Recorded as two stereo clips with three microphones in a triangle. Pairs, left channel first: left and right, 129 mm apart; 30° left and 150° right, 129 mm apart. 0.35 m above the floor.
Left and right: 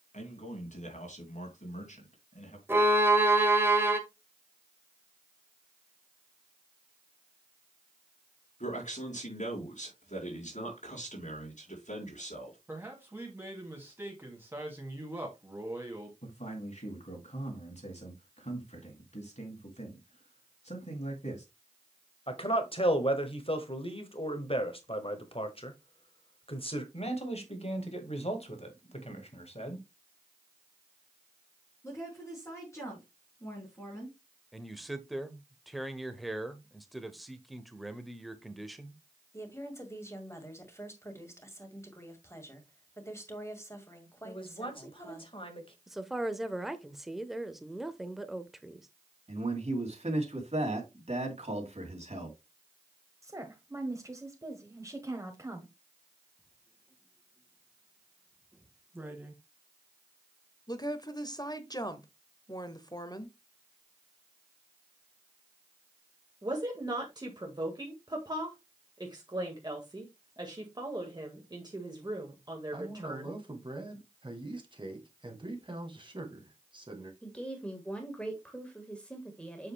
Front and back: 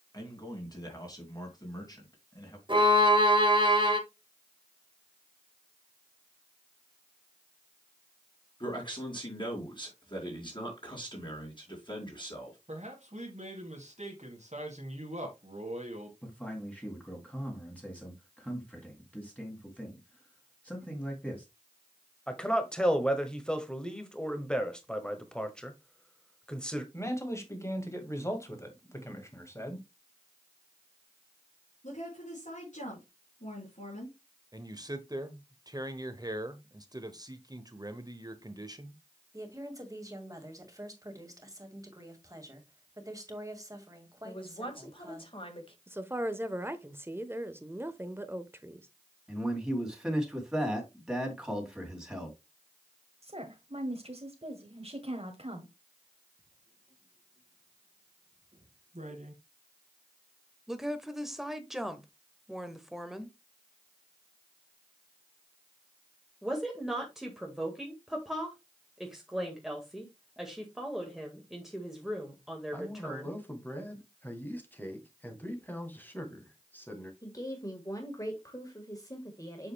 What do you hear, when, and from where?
0.1 s a man speaking: 85° left, 3 m
2.7 s a violin: 150° right, 1.5 m
8.6 s a man speaking: 80° left, 4.5 m
12.7 s a man speaking: 160° right, 2 m
16.2 s a man speaking: 110° left, 2.5 m
22.3 s a man speaking: 110° left, 1.3 m
26.9 s a man speaking: 90° left, 2 m
31.8 s a woman speaking: 25° left, 3.5 m
34.5 s a man speaking: straight behind, 1.1 m
39.3 s a woman speaking: 155° left, 2 m
44.2 s a man speaking: 60° left, 2 m
45.9 s a woman speaking: 175° right, 0.8 m
49.3 s a man speaking: 65° right, 3 m
53.2 s a woman speaking: 150° right, 1.6 m
56.4 s writing: 165° right, 1.6 m
60.7 s a woman speaking: 125° left, 1.0 m
66.4 s a woman speaking: 65° right, 1.7 m
72.7 s a man speaking: 45° right, 2 m
77.2 s a woman speaking: 20° left, 1.5 m